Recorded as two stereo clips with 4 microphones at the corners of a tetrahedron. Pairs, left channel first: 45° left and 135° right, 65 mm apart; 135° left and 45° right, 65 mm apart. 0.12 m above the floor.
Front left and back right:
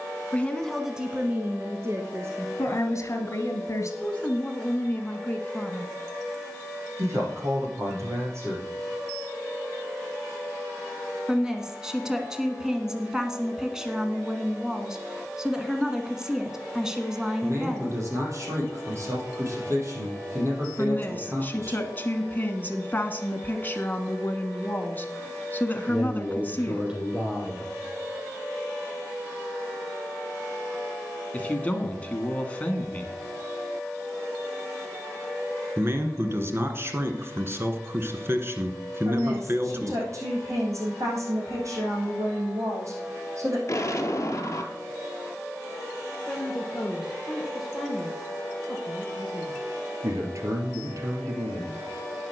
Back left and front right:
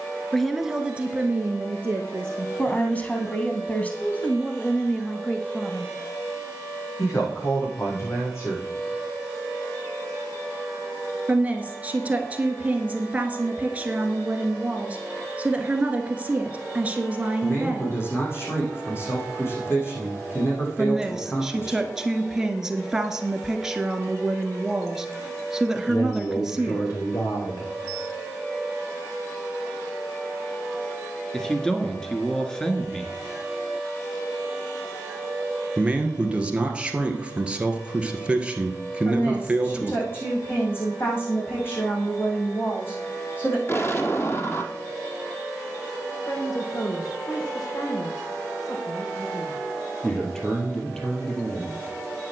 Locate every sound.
0.3 s a woman speaking: 60° left, 1.2 m; by 2.5 s 95° right, 2.5 m
2.6 s a woman speaking: 75° left, 2.5 m
4.0 s a woman speaking: 95° left, 1.5 m
7.0 s a woman speaking: straight behind, 7 m
11.3 s a woman speaking: 65° right, 1.6 m
17.4 s a man speaking: 175° right, 6 m
20.8 s a woman speaking: 30° left, 1.2 m
25.9 s a man speaking: 150° left, 4 m
31.3 s a man speaking: 70° left, 1.7 m
35.8 s a man speaking: 110° right, 1.7 m
39.0 s a woman speaking: 170° right, 6 m
43.7 s an explosion: 85° left, 1.7 m
46.3 s a woman speaking: 140° left, 4.5 m
50.0 s a man speaking: 145° right, 3 m